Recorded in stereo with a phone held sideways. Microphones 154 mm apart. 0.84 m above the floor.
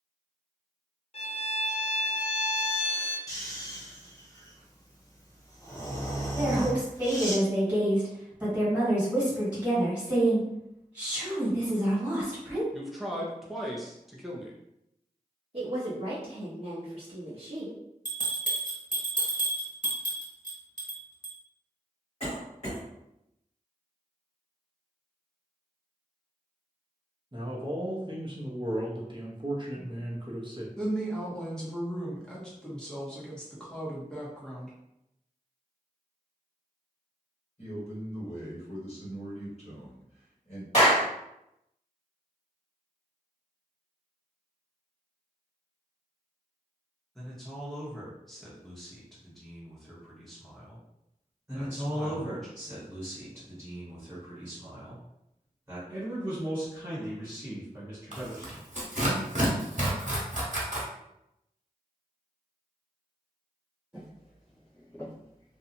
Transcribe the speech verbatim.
Their hopes faded as they gazed, but their mothers whispered together, saying, "Surely this is our lost prince." "You've tried twice to kill me." "It wasn't right to hang men for stealing sheep." Now, of all things in the world that the unfortunate man could have said. Then the outlines of a room etched themselves against the clouded background. He opened the way for the sonority of tone, and "Then it's all over," said Lucy to the Dean with her pretty smile. "Then it's all over," said Lucy to the Dean with her pretty smile. That Edward was most kindly received by Mister Featherstone.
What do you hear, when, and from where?
1.1 s a violin: 40° left (ahead or behind), 0.7 m
3.3 s snoring: 20° left (ahead or behind), 0.8 m
6.3 s a woman speaking: 15° right (ahead or behind), 2.0 m
12.7 s a man speaking: centre (ahead or behind), 0.5 m
15.5 s a woman speaking: 40° right (ahead or behind), 0.8 m
18.1 s a bell: 65° right (ahead or behind), 1.1 m
22.2 s a cough: 45° left (ahead or behind), 1.8 m
27.3 s a man speaking: 35° right (ahead or behind), 0.7 m
30.8 s a woman speaking: 5° left (ahead or behind), 0.8 m
37.6 s a man speaking: 45° left (ahead or behind), 1.6 m
40.7 s a clap: 45° left (ahead or behind), 1.4 m
47.1 s a man speaking: centre (ahead or behind), 0.9 m
51.5 s a man speaking: 20° right (ahead or behind), 1.9 m
55.9 s a man speaking: 30° right (ahead or behind), 1.6 m
58.1 s tearing paper: 55° right (ahead or behind), 1.0 m
63.9 s footsteps: 10° right (ahead or behind), 1.8 m; by 65.6 s 30° left (ahead or behind), 1.0 m